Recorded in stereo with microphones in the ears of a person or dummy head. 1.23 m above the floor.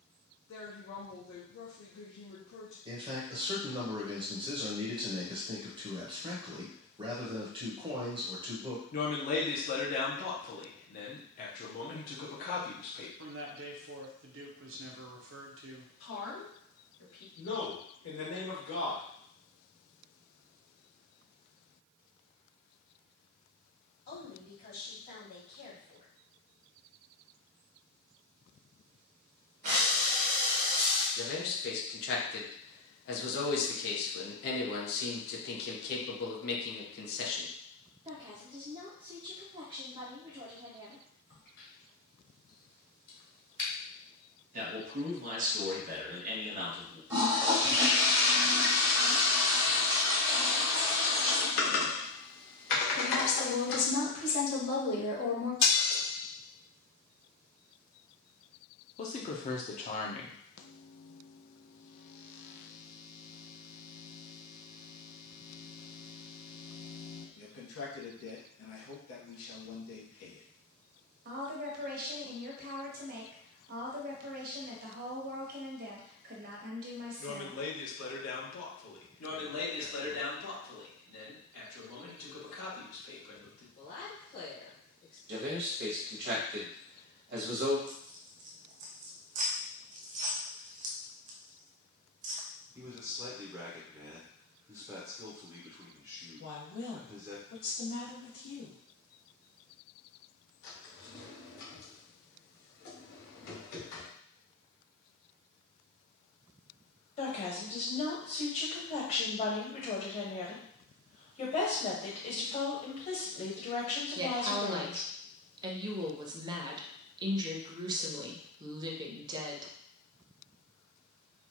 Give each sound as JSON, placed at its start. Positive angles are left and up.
{"t": 0.5, "sound": "a woman speaking", "side_deg": 60, "distance_m": 0.9}
{"t": 2.9, "sound": "a man speaking", "side_deg": -25, "distance_m": 0.9}
{"t": 8.9, "sound": "a man speaking", "side_deg": 45, "distance_m": 0.8}
{"t": 13.2, "sound": "a man speaking", "side_deg": -65, "distance_m": 0.8}
{"t": 16.0, "sound": "a woman speaking", "side_deg": 80, "distance_m": 1.6}
{"t": 17.4, "sound": "a man speaking", "side_deg": 70, "distance_m": 1.6}
{"t": 24.1, "sound": "a woman speaking", "side_deg": 55, "distance_m": 2.0}
{"t": 29.6, "sound": "breathing", "side_deg": -30, "distance_m": 0.7}
{"t": 31.2, "sound": "a man speaking", "side_deg": 50, "distance_m": 0.9}
{"t": 38.0, "sound": "a woman speaking", "side_deg": -20, "distance_m": 0.7}
{"t": 41.3, "sound": "a crack", "side_deg": 60, "distance_m": 1.8}
{"t": 44.5, "sound": "a man speaking", "side_deg": -40, "distance_m": 1.4}
{"t": 47.1, "sound": "a toilet flushing", "side_deg": -15, "distance_m": 1.5}
{"t": 51.6, "sound": "typing on a keyboard", "side_deg": 50, "distance_m": 1.1}
{"t": 53.0, "sound": "a woman speaking", "side_deg": 75, "distance_m": 1.8}
{"t": 55.6, "sound": "dishes clattering", "side_deg": 75, "distance_m": 2.0}
{"t": 59.0, "sound": "a man speaking", "side_deg": 35, "distance_m": 0.7}
{"t": 60.6, "sound": "a microwave", "side_deg": 50, "distance_m": 0.6}
{"t": 67.4, "sound": "a man speaking", "side_deg": 70, "distance_m": 1.1}
{"t": 71.2, "sound": "a woman speaking", "side_deg": -50, "distance_m": 1.2}
{"t": 77.2, "sound": "a man speaking", "side_deg": 65, "distance_m": 1.3}
{"t": 79.2, "sound": "a man speaking", "side_deg": 85, "distance_m": 2.0}
{"t": 83.8, "sound": "a woman speaking", "side_deg": 50, "distance_m": 1.6}
{"t": 85.3, "sound": "a man speaking", "side_deg": -55, "distance_m": 1.2}
{"t": 87.9, "sound": "tearing paper", "side_deg": -35, "distance_m": 0.5}
{"t": 92.8, "sound": "a man speaking", "side_deg": -10, "distance_m": 0.7}
{"t": 96.4, "sound": "a woman speaking", "side_deg": 75, "distance_m": 1.4}
{"t": 100.6, "sound": "a drawer", "side_deg": 65, "distance_m": 1.9}
{"t": 107.2, "sound": "a woman speaking", "side_deg": 35, "distance_m": 1.2}
{"t": 114.2, "sound": "a woman speaking", "side_deg": -25, "distance_m": 0.7}